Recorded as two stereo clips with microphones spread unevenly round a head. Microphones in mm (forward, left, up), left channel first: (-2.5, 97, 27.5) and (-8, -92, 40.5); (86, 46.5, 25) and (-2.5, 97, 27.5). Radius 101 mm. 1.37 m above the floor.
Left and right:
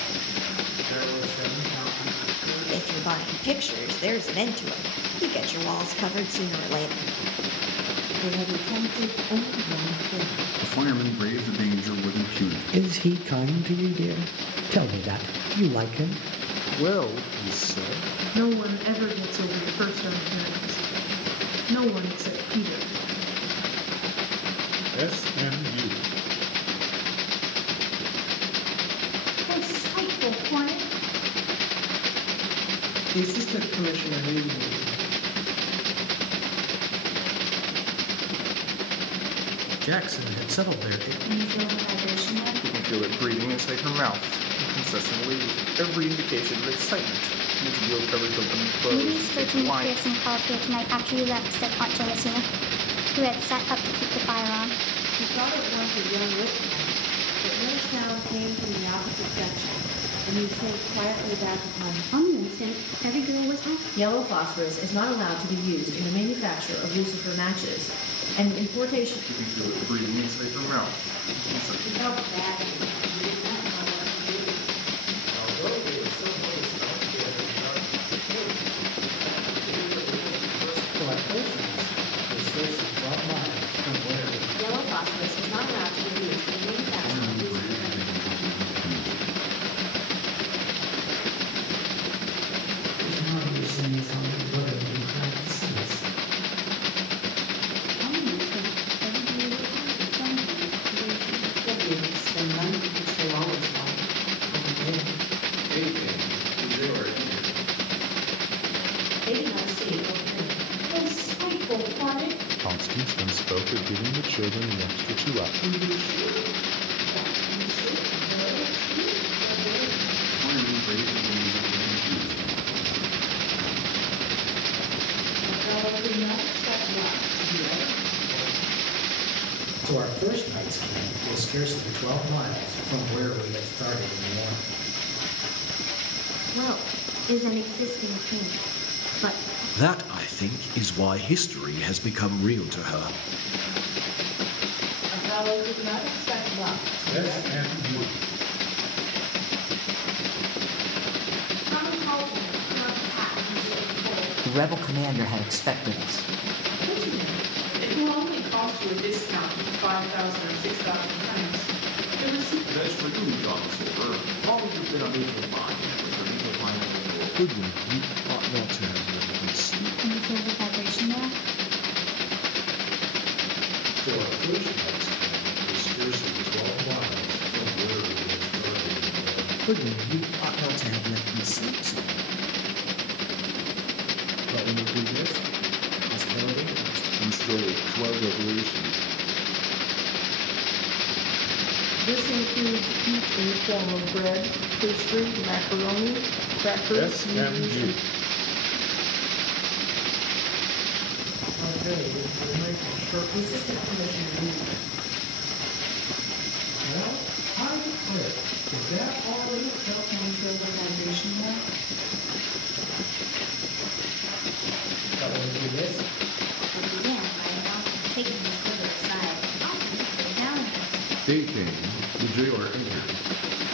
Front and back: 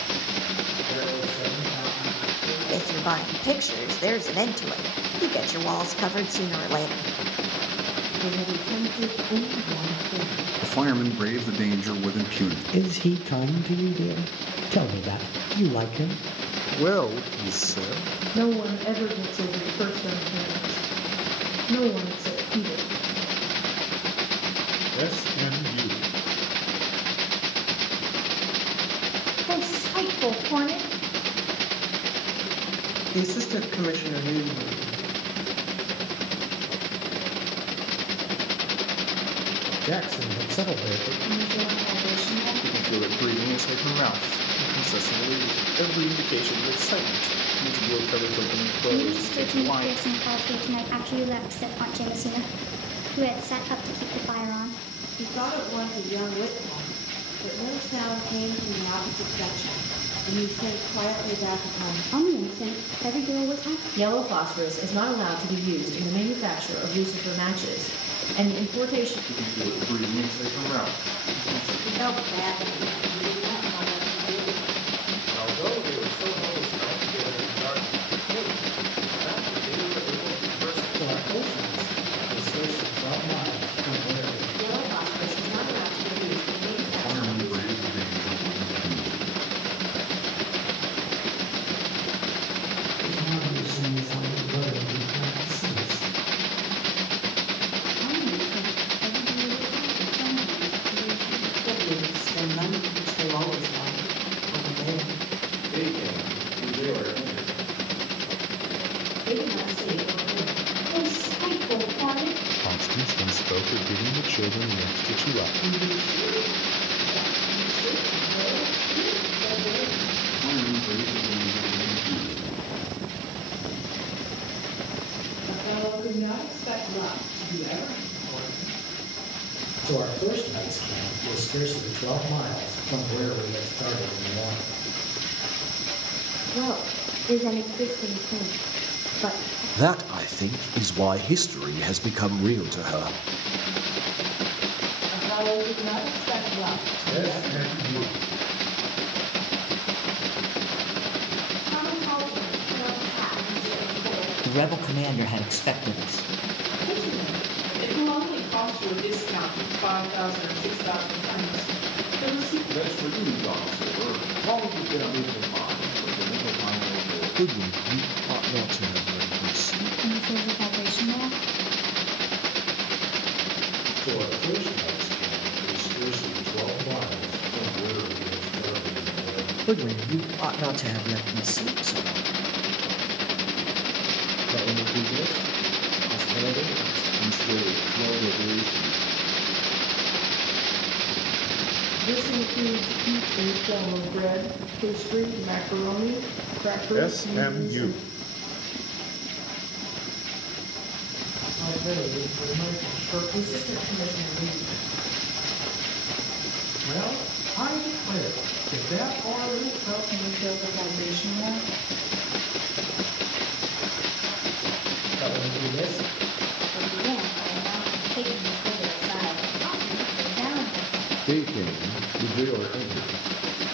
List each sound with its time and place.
0.9 s a man speaking: 90° right, 5.5 m; by 2.6 s 95° right, 8 m
2.7 s a woman speaking: 30° left, 1.3 m
8.2 s a woman speaking: 150° right, 1.5 m
10.6 s a man speaking: 60° left, 1.6 m
12.7 s a man speaking: 45° right, 0.8 m
16.7 s a man speaking: 30° left, 0.9 m
18.3 s a woman speaking: 105° right, 1.9 m
24.9 s a man speaking: 30° right, 1.1 m
29.5 s a woman speaking: 65° left, 1.8 m
33.1 s a woman speaking: 25° left, 2 m
39.8 s a man speaking: 95° right, 1.0 m
41.2 s a woman speaking: 60° right, 3.5 m
42.6 s a man speaking: 10° right, 1.2 m
48.9 s a woman speaking: 175° right, 0.9 m
55.2 s a woman speaking: 40° right, 2 m
62.1 s a woman speaking: 135° right, 0.9 m
64.0 s a woman speaking: 140° left, 1.9 m
69.3 s a man speaking: 95° right, 2.5 m
71.8 s a woman speaking: 30° left, 9 m
75.3 s a man speaking: 40° left, 5 m
81.0 s a man speaking: 15° right, 3 m
84.6 s a woman speaking: 165° left, 3.5 m
86.9 s a man speaking: 50° left, 5 m
93.0 s a man speaking: 70° right, 5 m
98.0 s a woman speaking: 25° right, 1.9 m
101.7 s a woman speaking: 20° left, 6 m
105.7 s a man speaking: 110° right, 6.5 m
109.3 s a woman speaking: 145° right, 4.5 m
110.9 s a woman speaking: 25° right, 6.5 m
112.6 s a man speaking: 25° right, 0.6 m
115.6 s a woman speaking: 70° right, 4.5 m
120.3 s a man speaking: 95° right, 8 m
125.5 s a woman speaking: 40° right, 6.5 m
129.8 s a man speaking: 60° right, 3.5 m
136.5 s a woman speaking: 110° right, 1.8 m
139.8 s a man speaking: 95° left, 1.0 m
145.1 s a woman speaking: 10° left, 6.5 m
147.1 s a man speaking: 140° right, 6.5 m
151.7 s a woman speaking: 65° right, 3.5 m
154.4 s a man speaking: 20° right, 1.4 m
156.9 s a woman speaking: 55° right, 4.5 m
162.7 s a man speaking: 80° right, 2.5 m
167.4 s a man speaking: 135° left, 0.9 m
170.0 s a woman speaking: straight ahead, 2 m
174.0 s a man speaking: 50° right, 3.5 m
179.7 s a man speaking: 50° left, 1.7 m
184.5 s a man speaking: 115° right, 1.9 m
187.2 s a man speaking: straight behind, 1.3 m
192.0 s a woman speaking: 170° left, 1.6 m
196.9 s a man speaking: 20° left, 1.5 m
201.6 s a man speaking: 125° right, 5 m
203.3 s a woman speaking: 35° right, 6.5 m
206.8 s a man speaking: 35° left, 8 m
210.1 s a woman speaking: 90° left, 3 m
215.2 s a man speaking: 25° left, 5 m
216.7 s a woman speaking: 120° right, 2.5 m
221.3 s a man speaking: 75° right, 0.9 m